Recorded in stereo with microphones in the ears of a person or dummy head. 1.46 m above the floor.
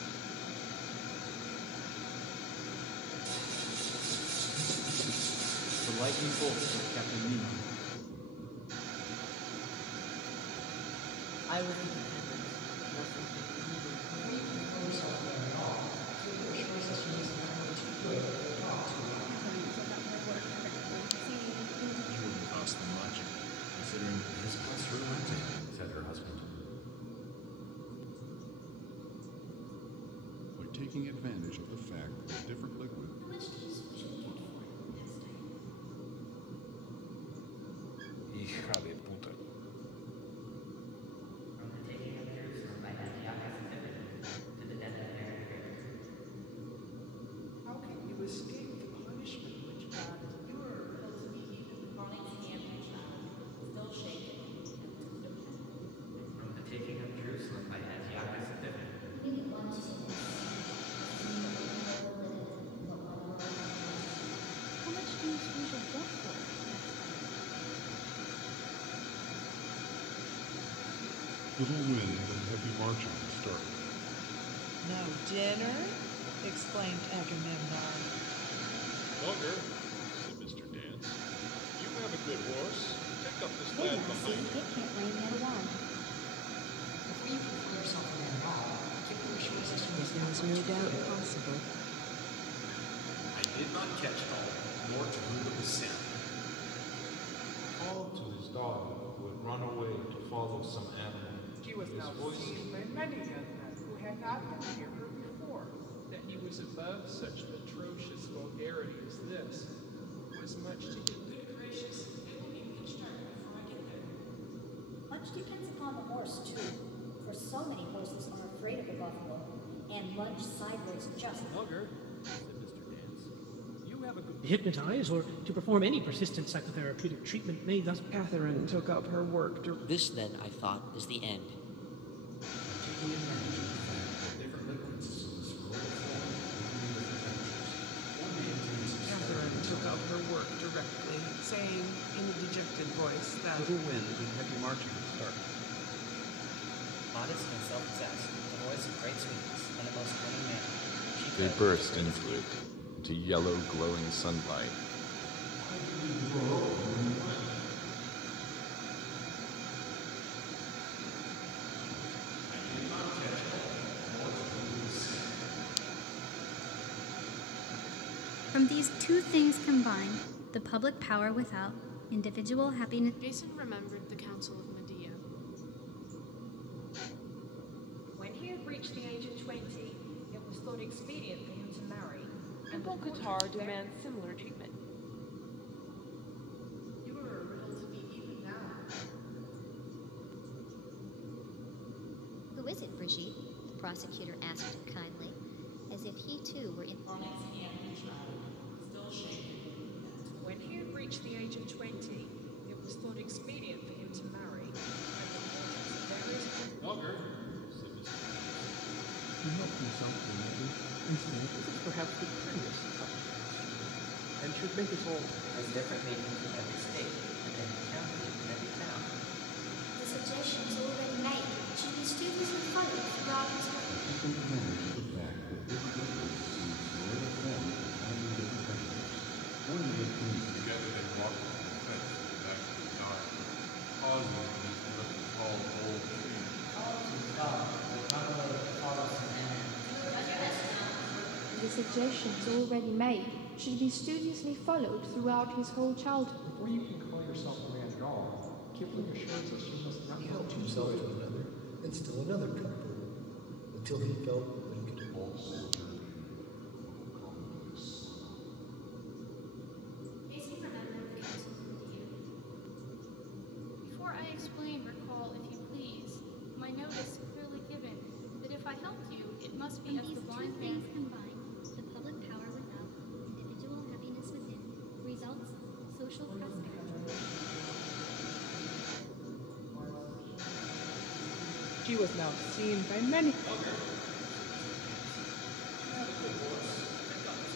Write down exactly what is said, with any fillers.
The lightning bolts of Captain Nemo. I was independent. Nothing could even You wouldn't cost them much, considering his plus romantic, said her husband. By taking advantage of the fact that different liquid. Hija de puta. How can you escape the punishment which God endured? Ronnie's hand still shaking. From the taking of Jerusalem by Antiochus Epiphanes. We didn't want to see this. How much do you suppose you'll get for it? Little wind and heavy marching started. No dinner? Exclaimed Agamemnon. Bunker, said Mister Dance. You have a good horse. Pick up this lad behind you. It can't rain yet again. Before you can find yourself in that wall, give your choices. There was no doubt possible. I did not catch all, nor to whom it was sent. Called to his daughter, who had run away to follow some animal. He was now seen by many young men who had not been near her before. That he was above such atrocious vulgarity as this was much to do. Good gracious, it will be pitch dark before I get there. Much depends upon the horse, too, for so many horses are afraid of the buffalo and lunge sideways just. Lugger, said Mister Dance, you have a good. Hypnotize or to perform any persistent psychotherapeutic treatment may thus. Catherine took up her work. To this, then, I thought, is the end. Taking advantage of the fact that different liquids so the scroll of form with different temperatures. Catherine took up her work directly, saying in a dejected voice that little wind and heavy marching started. Modest and self-possessed, the voice of great sweetness, and a most winning man. They burst into it, into yellow glowing sunlight. From these two things combined, the public power without, individual happiness. Jason remembered the Council of Medea. When he had reached the age of twenty, it was thought expedient for him to marry. And Qatar demands similar treatment. You are a riddle to me even now. Who is it, Brigitte? The prosecutor asked kindly, as if he too were in. When he had reached the age of twenty, it was thought expedient for him to marry. Logger, said Mister He helped himself to maybe, and said this is perhaps the prettiest touch, and should make us all as different meanings in every state, and every county, and every town. The suggestion is already made. Should be studiously followed throughout his work. I think advantage of the fact that different liquids seem to roll up them and different temperatures. One of the things together they walked from the fence to the back of the yard, pausing beneath one of the tall old trees. Called to his daughter, who ran away to follow some animal. The suggestions already made should be studiously followed throughout his whole childhood. Before you can call yourself a man at all, Kipling assures us you must not. He helped himself to another, and still another cupboard, until he felt linked. Also. Explain, recall, if you please, my notice clearly given that if I helped you, it must be as the blind man. These two things combined, the public power without, individual happiness within, results, social prosperity. She was now seen by many.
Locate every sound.
3.2 s scissors: 40° right (ahead or behind), 3 m
5.9 s a man speaking: 10° left (ahead or behind), 1.6 m
11.5 s a woman speaking: 20° left (ahead or behind), 2 m
14.1 s a man speaking: 55° left (ahead or behind), 9.5 m
19.3 s a woman speaking: 60° right (ahead or behind), 2 m
22.1 s a man speaking: 65° right (ahead or behind), 1.2 m
24.3 s a man speaking: 45° left (ahead or behind), 3.5 m
30.6 s a man speaking: 45° right (ahead or behind), 1.0 m
33.2 s a woman speaking: 65° left (ahead or behind), 7 m
38.3 s a man speaking: 60° left (ahead or behind), 0.7 m
41.6 s a man speaking: 50° left (ahead or behind), 8 m
47.6 s a woman speaking: 70° left (ahead or behind), 5 m
50.4 s a woman speaking: 35° left (ahead or behind), 8.5 m
52.0 s a woman speaking: 45° left (ahead or behind), 3.5 m
56.4 s a man speaking: 65° left (ahead or behind), 9.5 m
59.1 s a woman speaking: 65° left (ahead or behind), 8.5 m
64.8 s a woman speaking: 5° left (ahead or behind), 0.6 m
71.6 s a man speaking: 40° right (ahead or behind), 1.1 m
74.8 s a woman speaking: 35° right (ahead or behind), 0.9 m
79.2 s a man speaking: 10° left (ahead or behind), 1.5 m
83.7 s a woman speaking: 30° right (ahead or behind), 2.0 m
87.1 s a man speaking: 50° left (ahead or behind), 5 m
90.0 s a woman speaking: 50° right (ahead or behind), 0.5 m
93.3 s a man speaking: 75° left (ahead or behind), 4 m
97.6 s a man speaking: 30° left (ahead or behind), 3.5 m
101.6 s a woman speaking: 5° left (ahead or behind), 4 m
106.1 s a woman speaking: 15° right (ahead or behind), 1.4 m
111.3 s a woman speaking: 70° left (ahead or behind), 9 m
115.1 s a woman speaking: 25° left (ahead or behind), 4 m
121.5 s a man speaking: 55° left (ahead or behind), 0.5 m
124.4 s a man speaking: 45° right (ahead or behind), 0.7 m
128.1 s a woman speaking: 55° right (ahead or behind), 0.9 m
129.9 s a man speaking: 35° left (ahead or behind), 0.8 m
132.7 s a man speaking: 50° left (ahead or behind), 6.5 m
139.1 s a woman speaking: 80° left, 1.1 m
143.6 s a man speaking: 15° right (ahead or behind), 1.3 m
147.1 s a man speaking: 35° left (ahead or behind), 2 m
151.4 s a man speaking: 20° left (ahead or behind), 0.5 m
155.6 s a man speaking: 35° left (ahead or behind), 9 m
162.5 s a man speaking: 70° left (ahead or behind), 9.5 m
168.5 s a woman speaking: 50° left (ahead or behind), 0.5 m
173.2 s a woman speaking: 75° left (ahead or behind), 0.8 m
178.2 s a man speaking: 5° left (ahead or behind), 2.5 m
182.7 s a woman speaking: 10° left (ahead or behind), 0.7 m
187.0 s a woman speaking: 65° left (ahead or behind), 4 m
192.6 s a woman speaking: 15° left (ahead or behind), 0.9 m
197.1 s a woman speaking: 90° left, 9.5 m
200.4 s a man speaking: 85° right, 2.5 m
206.8 s a man speaking: 20° left (ahead or behind), 3 m
209.4 s a man speaking: 70° left (ahead or behind), 1.2 m
211.6 s a man speaking: 15° right (ahead or behind), 1.3 m
215.4 s a man speaking: 10° left (ahead or behind), 3.5 m
219.9 s a woman speaking: 85° left, 4.5 m
223.9 s a man speaking: 15° left (ahead or behind), 3.5 m
230.5 s a man speaking: 55° left (ahead or behind), 2.5 m
236.6 s a man speaking: 30° left (ahead or behind), 8.5 m
239.8 s a woman speaking: 35° left (ahead or behind), 9 m
241.6 s a woman speaking: 40° right (ahead or behind), 0.7 m
246.4 s a man speaking: 70° left (ahead or behind), 2.5 m
250.2 s a man speaking: 40° right (ahead or behind), 3 m
255.1 s a man speaking: 5° right (ahead or behind), 4 m
260.3 s a woman speaking: 80° left, 9 m
263.8 s a woman speaking: 80° left, 1.7 m
269.9 s a woman speaking: 45° right (ahead or behind), 1.0 m
276.3 s a woman speaking: 15° left (ahead or behind), 9.5 m
281.9 s a woman speaking: 35° left (ahead or behind), 0.5 m
283.4 s a man speaking: 50° left (ahead or behind), 6 m